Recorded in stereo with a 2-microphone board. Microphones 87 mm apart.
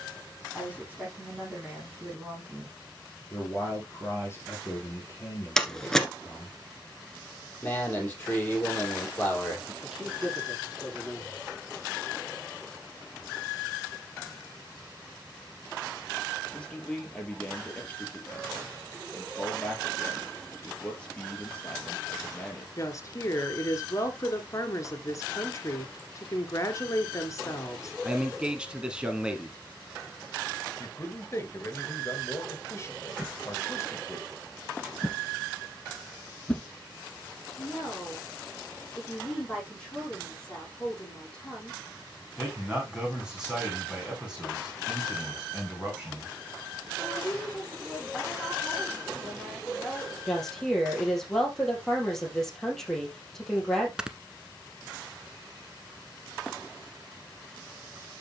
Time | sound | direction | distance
0.5 | a woman speaking | 15° right (ahead or behind) | 5.5 m
3.3 | a man speaking | 30° left (ahead or behind) | 5 m
5.6 | a door slam | 5° left (ahead or behind) | 1.4 m
7.6 | a man speaking | 20° left (ahead or behind) | 5.5 m
9.8 | a man speaking | 5° right (ahead or behind) | 6 m
16.5 | a man speaking | 15° left (ahead or behind) | 3.5 m
22.8 | a woman speaking | 40° left (ahead or behind) | 1.9 m
28.0 | a man speaking | 10° right (ahead or behind) | 1.3 m
30.8 | a man speaking | 30° left (ahead or behind) | 2.5 m
33.2 | a whoosh | 15° left (ahead or behind) | 1.3 m
37.6 | a woman speaking | 10° left (ahead or behind) | 6 m
42.4 | a man speaking | 5° right (ahead or behind) | 7.5 m
47.0 | a woman speaking | centre (ahead or behind) | 7 m
50.3 | a woman speaking | 5° left (ahead or behind) | 4 m
54.0 | snoring | 10° right (ahead or behind) | 0.9 m